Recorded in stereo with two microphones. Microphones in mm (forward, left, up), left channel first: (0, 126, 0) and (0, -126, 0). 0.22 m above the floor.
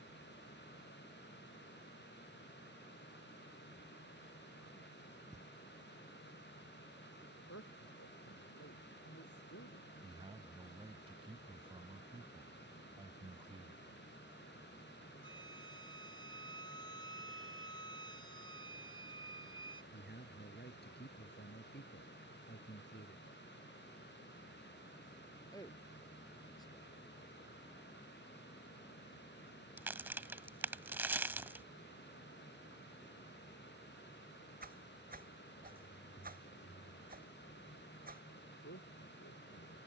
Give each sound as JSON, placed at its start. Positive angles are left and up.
{"t": 5.3, "sound": "footsteps", "side_deg": -10}
{"t": 7.5, "sound": "a man speaking", "side_deg": 65}
{"t": 10.0, "sound": "a man speaking", "side_deg": -20}
{"t": 15.2, "sound": "a flute", "side_deg": -55}
{"t": 19.9, "sound": "a man speaking", "side_deg": 40}
{"t": 25.5, "sound": "a man speaking", "side_deg": 15}
{"t": 29.8, "sound": "a crack", "side_deg": -10}
{"t": 34.6, "sound": "a whoosh", "side_deg": -35}
{"t": 38.6, "sound": "a man speaking", "side_deg": 60}